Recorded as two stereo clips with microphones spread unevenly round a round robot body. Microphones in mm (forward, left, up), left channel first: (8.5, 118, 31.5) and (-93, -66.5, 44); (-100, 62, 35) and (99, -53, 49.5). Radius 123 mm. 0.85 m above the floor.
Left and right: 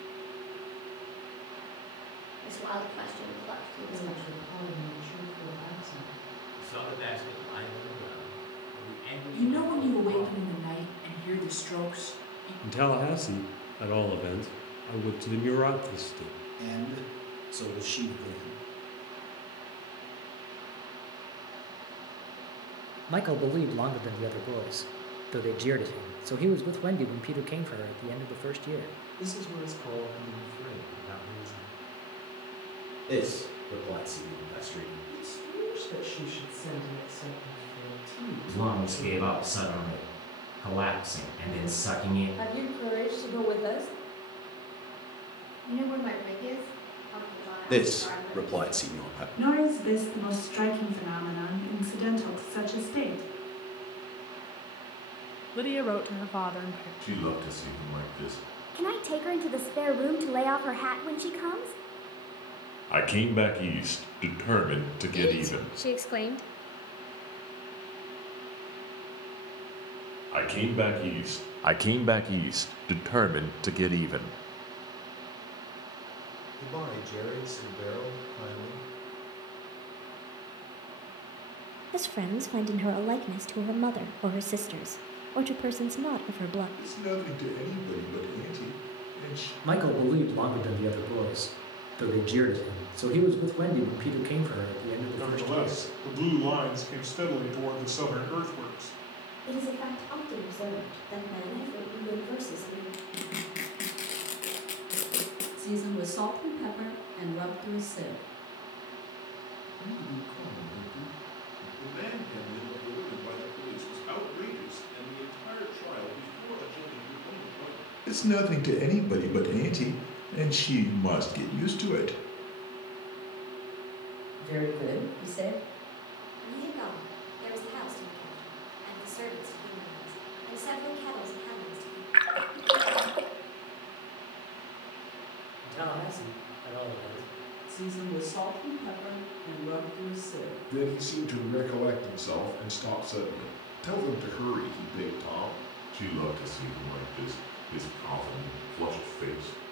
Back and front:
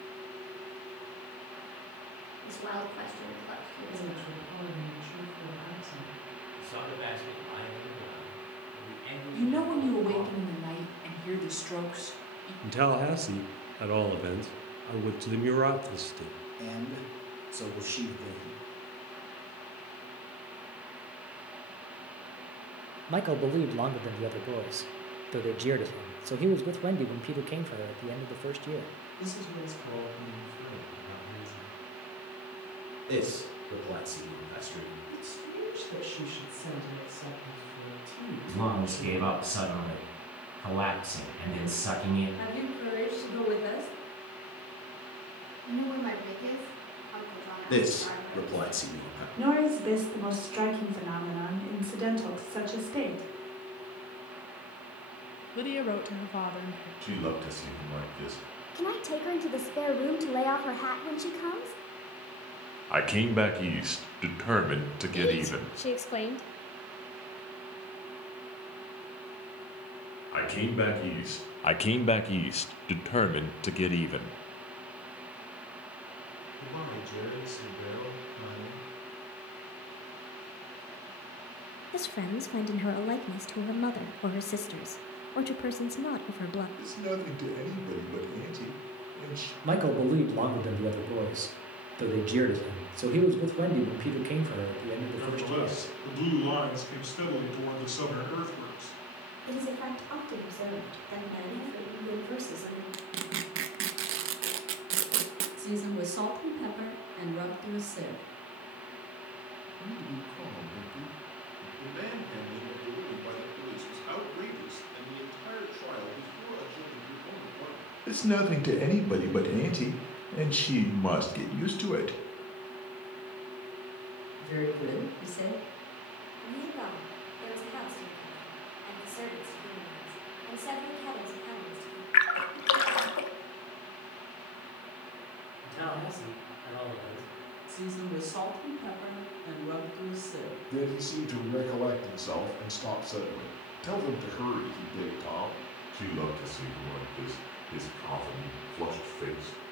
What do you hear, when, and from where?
2.5 s a woman speaking: 170° right, 2.5 m; by 4.2 s 165° left, 2.5 m
3.9 s a woman speaking: 5° right, 3.5 m
6.6 s a man speaking: 40° left, 3 m
9.3 s a woman speaking: 60° left, 1.9 m
12.6 s a man speaking: 15° left, 0.6 m
16.6 s a man speaking: 110° right, 1.3 m
23.1 s a man speaking: 85° right, 0.6 m
29.2 s a man speaking: 155° left, 2.5 m
33.1 s a man speaking: 55° right, 3 m
35.1 s a woman speaking: 15° right, 3 m
38.5 s a man speaking: 35° right, 4.5 m
42.4 s a woman speaking: 130° left, 2 m
45.6 s a woman speaking: 35° right, 4 m
47.7 s a man speaking: 145° left, 1.4 m
49.4 s a woman speaking: 40° left, 2.5 m
55.5 s a woman speaking: 135° left, 0.6 m
57.0 s a man speaking: 35° left, 3 m
58.8 s a woman speaking: 165° left, 0.8 m
62.9 s a man speaking: 60° left, 1.0 m
65.1 s a woman speaking: 95° left, 0.6 m
70.3 s a man speaking: straight behind, 1.9 m
71.6 s a man speaking: 175° left, 0.5 m
76.6 s a man speaking: 150° left, 2.5 m
81.9 s a woman speaking: 175° right, 0.6 m
86.8 s a man speaking: 25° left, 1.5 m
89.6 s a man speaking: 90° right, 1.1 m
95.2 s a man speaking: 165° left, 2.5 m
99.5 s a woman speaking: 20° right, 3 m
102.9 s tearing paper: 5° left, 0.6 m
105.6 s a woman speaking: 75° right, 1.4 m
109.8 s a man speaking: 65° left, 1.3 m
111.8 s a man speaking: 10° left, 2.5 m
118.1 s a man speaking: 70° left, 1.3 m
124.4 s a woman speaking: 170° left, 3.5 m
126.4 s a woman speaking: 130° right, 2.5 m
132.1 s a splash: 175° left, 0.5 m
135.6 s a man speaking: 165° right, 3.5 m
137.7 s a woman speaking: straight ahead, 2.5 m
140.7 s a man speaking: 80° left, 2 m
145.9 s a man speaking: 115° right, 3 m